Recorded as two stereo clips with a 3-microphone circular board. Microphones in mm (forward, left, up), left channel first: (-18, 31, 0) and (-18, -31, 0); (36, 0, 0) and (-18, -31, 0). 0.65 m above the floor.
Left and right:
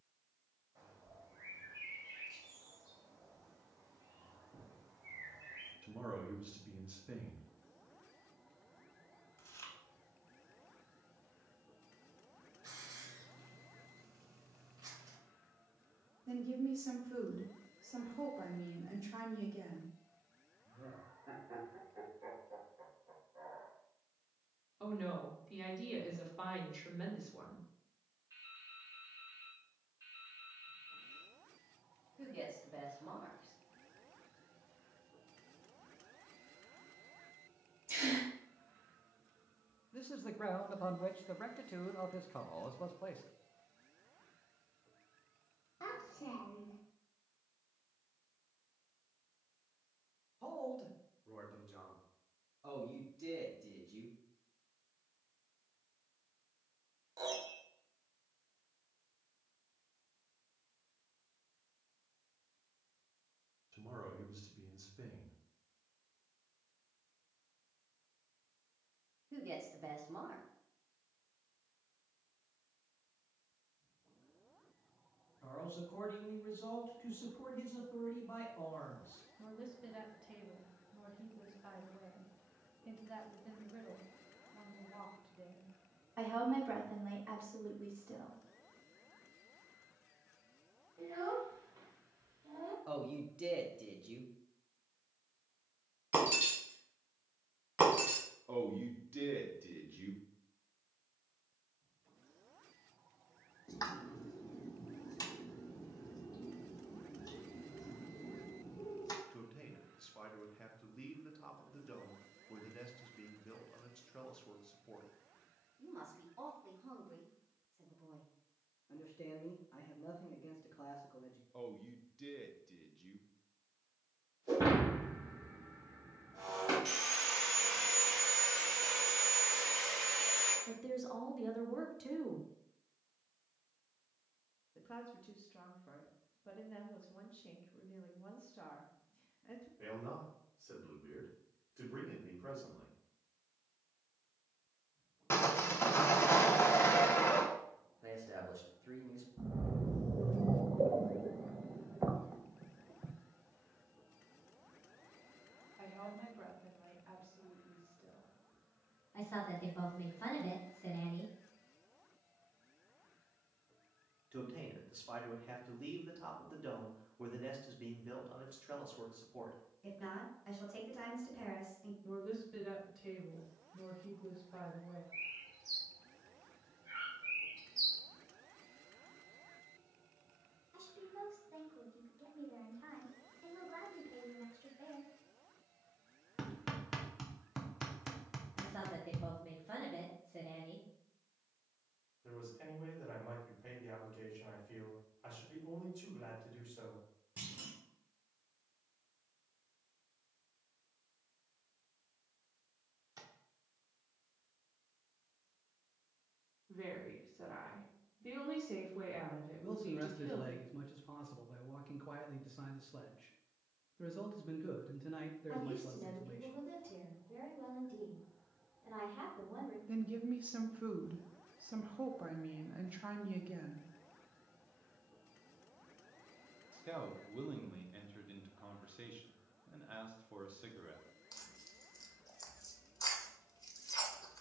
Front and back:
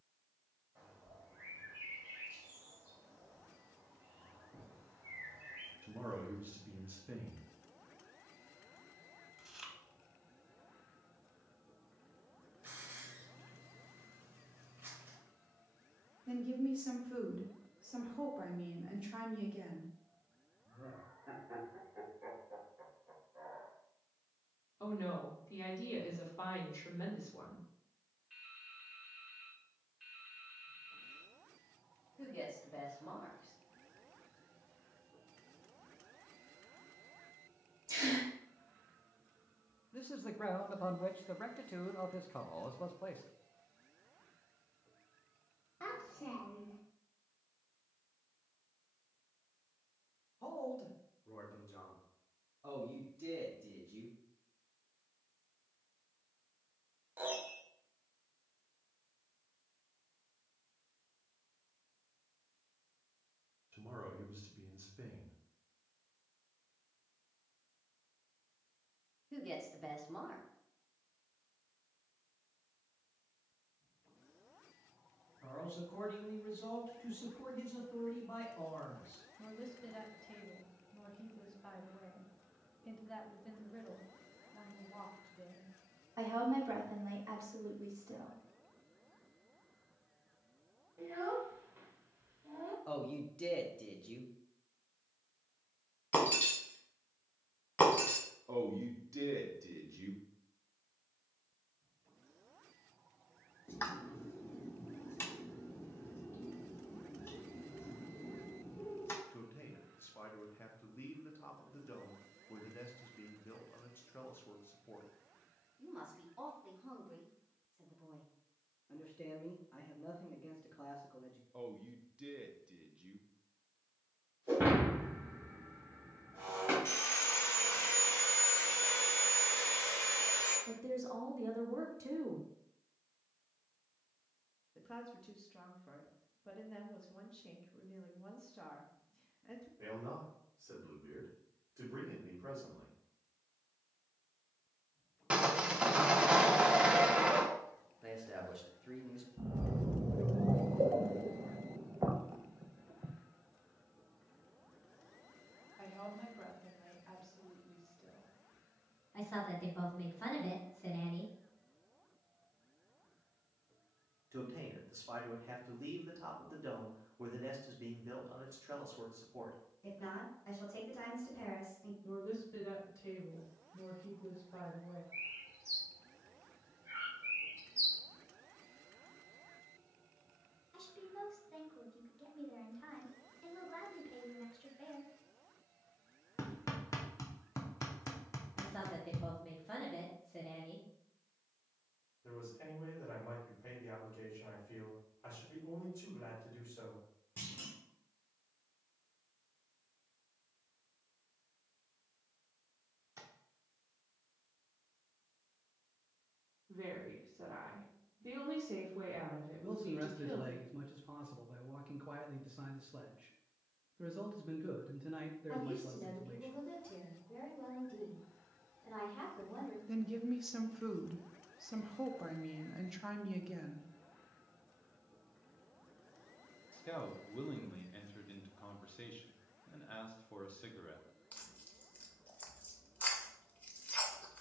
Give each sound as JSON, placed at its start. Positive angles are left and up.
{"t": 0.8, "sound": "a bird", "azimuth_deg": -85, "distance_m": 2.5}
{"t": 5.8, "sound": "a man speaking", "azimuth_deg": -135, "distance_m": 0.9}
{"t": 9.4, "sound": "chewing", "azimuth_deg": 125, "distance_m": 0.7}
{"t": 12.6, "sound": "a hiss", "azimuth_deg": -95, "distance_m": 1.1}
{"t": 16.3, "sound": "a woman speaking", "azimuth_deg": -80, "distance_m": 1.6}
{"t": 20.6, "sound": "laughter", "azimuth_deg": -100, "distance_m": 2.0}
{"t": 24.8, "sound": "a woman speaking", "azimuth_deg": -5, "distance_m": 1.6}
{"t": 28.3, "sound": "dripping", "azimuth_deg": -60, "distance_m": 1.5}
{"t": 32.2, "sound": "a woman speaking", "azimuth_deg": -30, "distance_m": 2.5}
{"t": 37.9, "sound": "a gasp", "azimuth_deg": -135, "distance_m": 2.5}
{"t": 39.9, "sound": "a man speaking", "azimuth_deg": 55, "distance_m": 0.5}
{"t": 45.8, "sound": "a child speaking", "azimuth_deg": 85, "distance_m": 0.7}
{"t": 50.4, "sound": "a man speaking", "azimuth_deg": -5, "distance_m": 1.3}
{"t": 52.6, "sound": "a man speaking", "azimuth_deg": -95, "distance_m": 3.0}
{"t": 57.2, "sound": "a piano", "azimuth_deg": -90, "distance_m": 0.6}
{"t": 63.7, "sound": "a man speaking", "azimuth_deg": -100, "distance_m": 1.1}
{"t": 69.3, "sound": "a woman speaking", "azimuth_deg": -55, "distance_m": 1.2}
{"t": 75.4, "sound": "a man speaking", "azimuth_deg": 60, "distance_m": 1.5}
{"t": 79.4, "sound": "a woman speaking", "azimuth_deg": -35, "distance_m": 0.8}
{"t": 86.2, "sound": "a woman speaking", "azimuth_deg": -140, "distance_m": 1.5}
{"t": 91.0, "sound": "a child speaking", "azimuth_deg": -95, "distance_m": 1.3}
{"t": 92.9, "sound": "a man speaking", "azimuth_deg": -30, "distance_m": 0.7}
{"t": 96.1, "sound": "breaking glass", "azimuth_deg": -35, "distance_m": 1.3}
{"t": 98.5, "sound": "a man speaking", "azimuth_deg": -135, "distance_m": 1.0}
{"t": 103.7, "sound": "a pop", "azimuth_deg": 80, "distance_m": 0.6}
{"t": 109.3, "sound": "a man speaking", "azimuth_deg": 20, "distance_m": 0.7}
{"t": 115.8, "sound": "a woman speaking", "azimuth_deg": -80, "distance_m": 1.3}
{"t": 118.9, "sound": "a man speaking", "azimuth_deg": 90, "distance_m": 0.9}
{"t": 121.5, "sound": "a man speaking", "azimuth_deg": 165, "distance_m": 0.5}
{"t": 124.5, "sound": "breaking glass", "azimuth_deg": -95, "distance_m": 2.0}
{"t": 126.8, "sound": "sawing", "azimuth_deg": 5, "distance_m": 1.0}
{"t": 130.7, "sound": "a woman speaking", "azimuth_deg": -175, "distance_m": 1.0}
{"t": 134.8, "sound": "a woman speaking", "azimuth_deg": 80, "distance_m": 1.0}
{"t": 139.8, "sound": "a man speaking", "azimuth_deg": -120, "distance_m": 2.0}
{"t": 145.3, "sound": "sawing", "azimuth_deg": 135, "distance_m": 0.6}
{"t": 148.0, "sound": "a man speaking", "azimuth_deg": -70, "distance_m": 1.0}
{"t": 149.4, "sound": "a splash", "azimuth_deg": -130, "distance_m": 0.6}
{"t": 155.8, "sound": "a woman speaking", "azimuth_deg": -55, "distance_m": 1.2}
{"t": 159.1, "sound": "a woman speaking", "azimuth_deg": 60, "distance_m": 1.5}
{"t": 164.3, "sound": "a man speaking", "azimuth_deg": -145, "distance_m": 1.4}
{"t": 169.8, "sound": "a woman speaking", "azimuth_deg": -5, "distance_m": 2.5}
{"t": 172.0, "sound": "a woman speaking", "azimuth_deg": -10, "distance_m": 2.5}
{"t": 175.1, "sound": "a bird", "azimuth_deg": -105, "distance_m": 2.0}
{"t": 180.7, "sound": "a woman speaking", "azimuth_deg": -55, "distance_m": 1.5}
{"t": 186.4, "sound": "hammering", "azimuth_deg": 0, "distance_m": 0.7}
{"t": 188.6, "sound": "a woman speaking", "azimuth_deg": -50, "distance_m": 0.9}
{"t": 192.2, "sound": "a man speaking", "azimuth_deg": -20, "distance_m": 2.5}
{"t": 197.4, "sound": "a clunk", "azimuth_deg": -25, "distance_m": 1.5}
{"t": 203.2, "sound": "tapping", "azimuth_deg": -115, "distance_m": 0.7}
{"t": 206.7, "sound": "a woman speaking", "azimuth_deg": -145, "distance_m": 1.2}
{"t": 209.6, "sound": "a man speaking", "azimuth_deg": 165, "distance_m": 0.6}
{"t": 215.5, "sound": "a woman speaking", "azimuth_deg": -40, "distance_m": 2.5}
{"t": 219.9, "sound": "a woman speaking", "azimuth_deg": -70, "distance_m": 0.6}
{"t": 226.7, "sound": "a man speaking", "azimuth_deg": -30, "distance_m": 0.7}
{"t": 231.3, "sound": "tearing paper", "azimuth_deg": 95, "distance_m": 0.6}